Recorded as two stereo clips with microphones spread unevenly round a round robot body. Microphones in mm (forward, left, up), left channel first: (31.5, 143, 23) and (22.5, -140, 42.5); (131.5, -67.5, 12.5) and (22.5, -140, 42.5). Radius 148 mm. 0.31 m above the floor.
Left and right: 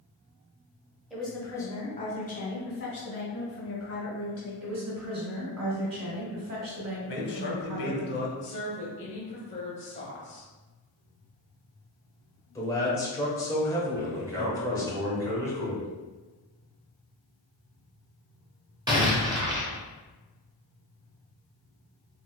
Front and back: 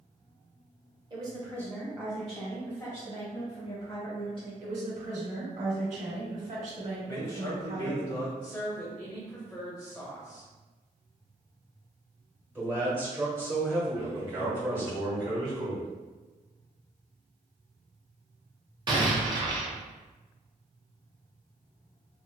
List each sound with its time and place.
1.1 s a woman speaking: 175° left, 1.0 m; by 4.5 s 65° left, 1.8 m
4.6 s a woman speaking: 130° right, 1.6 m
7.0 s a man speaking: 70° left, 1.2 m
8.4 s a woman speaking: 75° left, 1.1 m
12.6 s a man speaking: 130° left, 0.9 m
13.9 s a man speaking: 165° right, 1.5 m
18.9 s an explosion: 150° right, 1.0 m